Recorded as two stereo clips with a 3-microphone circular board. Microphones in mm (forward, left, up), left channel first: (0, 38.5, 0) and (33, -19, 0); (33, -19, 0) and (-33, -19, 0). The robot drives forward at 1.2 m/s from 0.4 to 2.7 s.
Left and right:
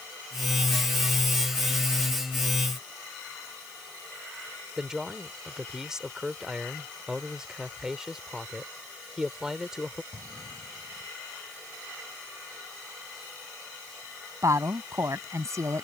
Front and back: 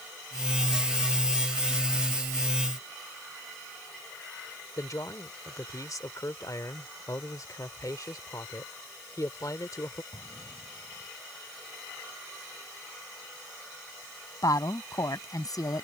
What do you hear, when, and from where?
4.8 s a man speaking: 20° left
10.1 s an explosion: 30° right
14.4 s a woman speaking: 20° right